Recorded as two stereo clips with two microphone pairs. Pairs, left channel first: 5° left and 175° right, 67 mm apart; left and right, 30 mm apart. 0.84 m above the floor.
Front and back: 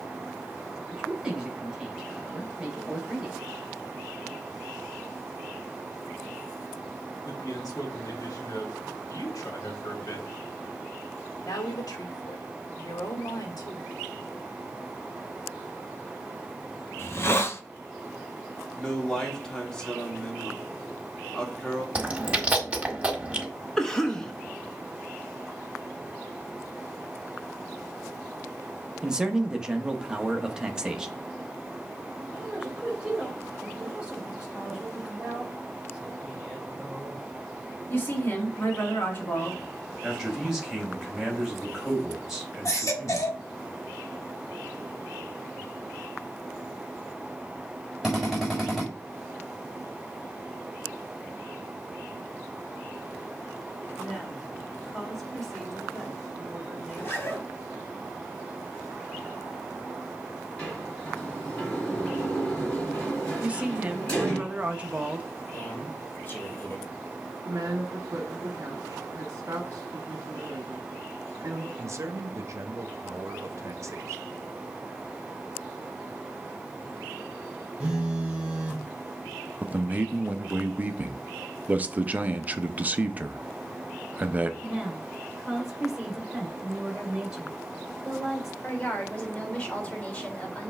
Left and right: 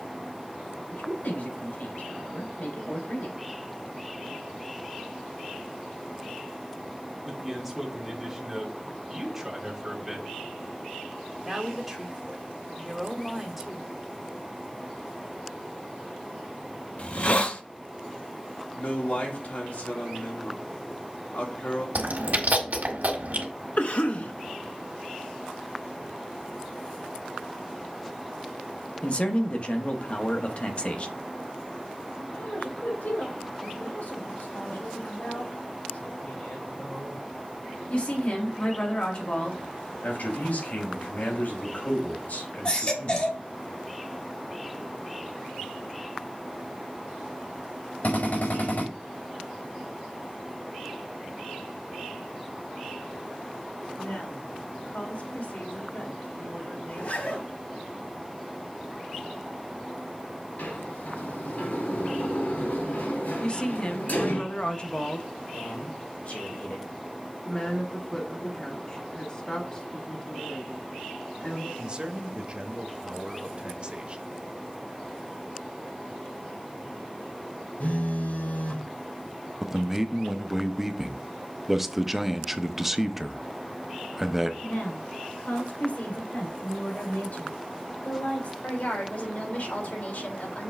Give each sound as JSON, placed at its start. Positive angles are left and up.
{"t": 0.9, "sound": "a man speaking", "azimuth_deg": 105, "distance_m": 3.0}
{"t": 7.2, "sound": "a man speaking", "azimuth_deg": -5, "distance_m": 2.0}
{"t": 11.4, "sound": "a woman speaking", "azimuth_deg": -5, "distance_m": 1.9}
{"t": 17.0, "sound": "a hiss", "azimuth_deg": 50, "distance_m": 0.7}
{"t": 18.8, "sound": "a man speaking", "azimuth_deg": 80, "distance_m": 2.0}
{"t": 21.9, "sound": "chewing", "azimuth_deg": -105, "distance_m": 1.5}
{"t": 23.8, "sound": "a cough", "azimuth_deg": 85, "distance_m": 0.7}
{"t": 29.0, "sound": "a man speaking", "azimuth_deg": 110, "distance_m": 0.9}
{"t": 32.2, "sound": "a man speaking", "azimuth_deg": 110, "distance_m": 4.5}
{"t": 37.9, "sound": "a woman speaking", "azimuth_deg": 55, "distance_m": 2.0}
{"t": 40.0, "sound": "a man speaking", "azimuth_deg": 100, "distance_m": 4.0}
{"t": 42.6, "sound": "a baby crying", "azimuth_deg": 45, "distance_m": 1.3}
{"t": 48.0, "sound": "a drill", "azimuth_deg": 100, "distance_m": 4.5}
{"t": 54.0, "sound": "a woman speaking", "azimuth_deg": 90, "distance_m": 3.5}
{"t": 56.9, "sound": "a zipper", "azimuth_deg": 65, "distance_m": 3.0}
{"t": 60.6, "sound": "a sliding door", "azimuth_deg": 80, "distance_m": 4.0}
{"t": 63.4, "sound": "a woman speaking", "azimuth_deg": 125, "distance_m": 0.8}
{"t": 65.5, "sound": "a man speaking", "azimuth_deg": 60, "distance_m": 2.5}
{"t": 67.5, "sound": "a woman speaking", "azimuth_deg": 145, "distance_m": 1.1}
{"t": 71.8, "sound": "a man speaking", "azimuth_deg": -135, "distance_m": 0.8}
{"t": 77.8, "sound": "a phone buzzing", "azimuth_deg": 110, "distance_m": 4.0}
{"t": 79.6, "sound": "a man speaking", "azimuth_deg": -150, "distance_m": 0.5}
{"t": 84.6, "sound": "a woman speaking", "azimuth_deg": 100, "distance_m": 3.0}
{"t": 88.6, "sound": "a woman speaking", "azimuth_deg": 75, "distance_m": 3.5}